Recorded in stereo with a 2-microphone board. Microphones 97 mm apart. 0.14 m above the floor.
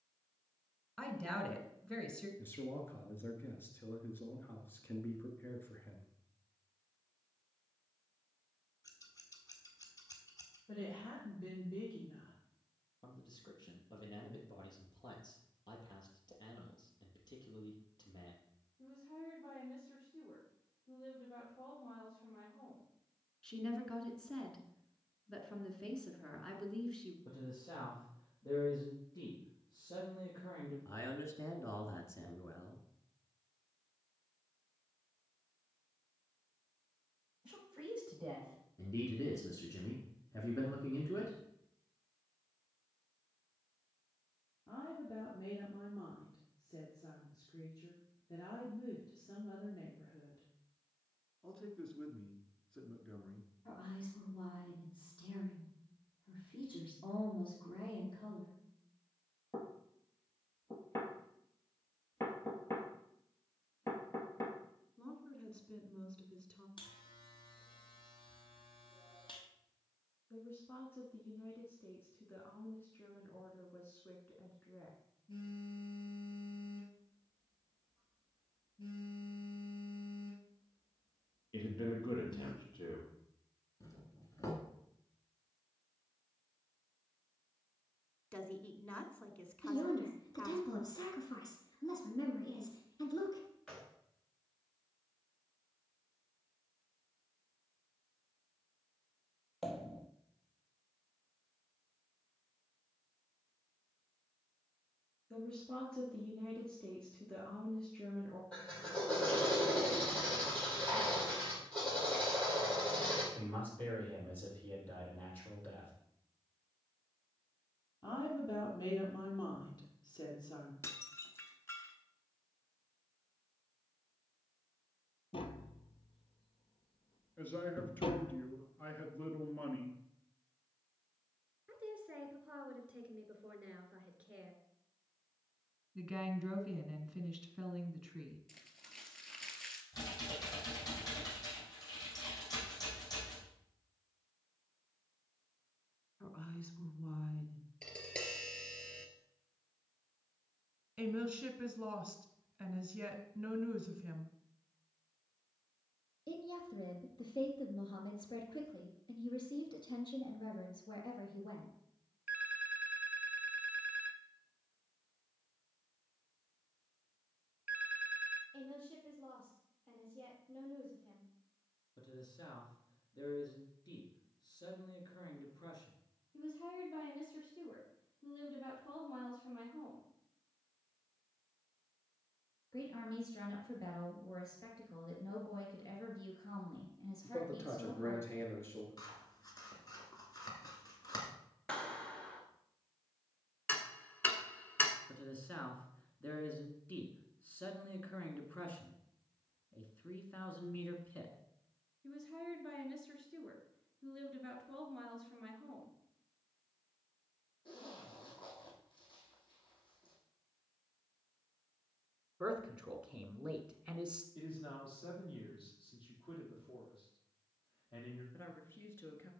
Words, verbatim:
I doubt it. Very ser mister Walcott is our guest till his own house can be prepared for him. but it hadn't been big enough. From the description of inanimate bodies and plants, I passed to animals, and particularly to man. He was hired by a Mister Stewart, who lived about twelve miles from my home. She never got it said, but from the face of her, I believe she. But to the south, there is a deep, suddenly occurring depression. I understand all that, Samuel. She'll freeze to death. Indeed it is, Mister Jimmy. Have you been looking into it? I've about made up my mind, said Simon Screecher, that I'd move to some other neighborhood. I'll take this with me, said Montgomery. Her eyes were wide and staring, her features almost gray in color. Lawford had spent most of his time. The response of the United States to the ominous German order was swift and direct. It had been a good attempt, too. Does he eat nuts like his cousins? Yonder, the temple of sacrifice, unless my memory is. And look! The response of the United States to the ominous German order. We must bury him as if he had died a natural death. I've about made up my mind, said Simon. As I have told you, I had little money. I dare say Papa would have taken me before now if I had cared. The gang drove in and finished felling the tree. Her eyes were wide. Emil's ship is lost, and as yet no news of him. In Yathrib, the faith of Muhammad spread quickly, and he received attention and reverence wherever he went. Emil's ship is lost, and as yet no news of him. But to the south, there is a deep, suddenly occurring depression. He was hired by a Mister Stewart, who lived about twelve miles from my home. Great armies drawn up for battle were a spectacle that no boy could ever view calmly, and his heart beat so hard. He felt the touch of Gran's hand on his shoulder. But to the south, there is a deep, suddenly occurring depression, a three thousand meter pit. He was hired by a Mister Stewart, who lived about twelve miles from my home. Birth control came late and is... It is now seven years since you quitted the forest, and in your... But I refuse to accompany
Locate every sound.
1.0 s a woman speaking: 10° left (ahead or behind), 1.6 m
2.4 s a man speaking: 25° left (ahead or behind), 1.6 m
8.8 s scissors: 40° left (ahead or behind), 1.5 m
10.7 s a woman speaking: 60° left (ahead or behind), 5.5 m
13.0 s a man speaking: 50° left (ahead or behind), 2.5 m
18.8 s a woman speaking: 55° left (ahead or behind), 5 m
23.4 s a woman speaking: 10° left (ahead or behind), 1.8 m
27.2 s a man speaking: 40° left (ahead or behind), 3 m
30.9 s a man speaking: 30° left (ahead or behind), 1.4 m
37.4 s a woman speaking: 10° right (ahead or behind), 6 m
38.8 s a man speaking: 35° left (ahead or behind), 1.6 m
44.7 s a woman speaking: 45° left (ahead or behind), 1.9 m
51.4 s a man speaking: 10° left (ahead or behind), 1.9 m
53.6 s a woman speaking: 60° left (ahead or behind), 5 m
59.5 s knocking: 30° left (ahead or behind), 2 m
65.0 s a woman speaking: 15° left (ahead or behind), 1.6 m
66.8 s a buzzer: 60° left (ahead or behind), 1.7 m
70.3 s a woman speaking: 25° left (ahead or behind), 1.5 m
75.3 s a phone buzzing: 65° left (ahead or behind), 1.9 m
81.5 s a man speaking: 55° left (ahead or behind), 3 m
83.8 s a doorbell: 40° left (ahead or behind), 1.9 m
88.3 s a woman speaking: 15° left (ahead or behind), 1.0 m
89.6 s a woman speaking: 45° left (ahead or behind), 1.9 m
93.7 s a gunshot: 10° left (ahead or behind), 2.5 m
99.6 s a pop: centre (ahead or behind), 0.9 m
105.3 s a woman speaking: 10° left (ahead or behind), 2 m
108.5 s a drill: 10° left (ahead or behind), 5.5 m
113.3 s a man speaking: 20° left (ahead or behind), 5 m
118.0 s a woman speaking: 50° left (ahead or behind), 2.5 m
120.8 s dishes clattering: 30° left (ahead or behind), 0.9 m
125.3 s tapping: 80° left, 0.6 m
127.4 s a man speaking: 20° left (ahead or behind), 1.5 m
131.7 s a woman speaking: 15° right (ahead or behind), 1.9 m
135.9 s a woman speaking: 5° right (ahead or behind), 1.3 m
138.5 s crumpling: 5° left (ahead or behind), 1.3 m
139.9 s typing on a keyboard: 45° left (ahead or behind), 5.5 m
146.2 s a woman speaking: 20° left (ahead or behind), 1.1 m
147.8 s tapping: 15° left (ahead or behind), 2.5 m
151.0 s a woman speaking: 10° right (ahead or behind), 1.1 m
156.3 s a woman speaking: 55° left (ahead or behind), 1.9 m
162.3 s a phone ringing: 20° right (ahead or behind), 0.8 m
168.5 s a woman speaking: 15° left (ahead or behind), 4 m
172.0 s a man speaking: 50° left (ahead or behind), 2.5 m
176.3 s a woman speaking: 55° left (ahead or behind), 3.5 m
182.7 s a woman speaking: 40° left (ahead or behind), 2.5 m
187.2 s a man speaking: 30° left (ahead or behind), 3 m
189.0 s scissors: 45° left (ahead or behind), 2.5 m
191.7 s a clap: 15° left (ahead or behind), 2.0 m
193.7 s ticking: 20° left (ahead or behind), 1.2 m
195.1 s a man speaking: 20° left (ahead or behind), 1.5 m
202.0 s a woman speaking: 5° left (ahead or behind), 2.5 m
207.7 s a zipper: 65° left (ahead or behind), 3 m
212.4 s a man speaking: 10° right (ahead or behind), 1.0 m
214.3 s a man speaking: 65° left (ahead or behind), 4 m
218.3 s a woman speaking: 30° left (ahead or behind), 1.6 m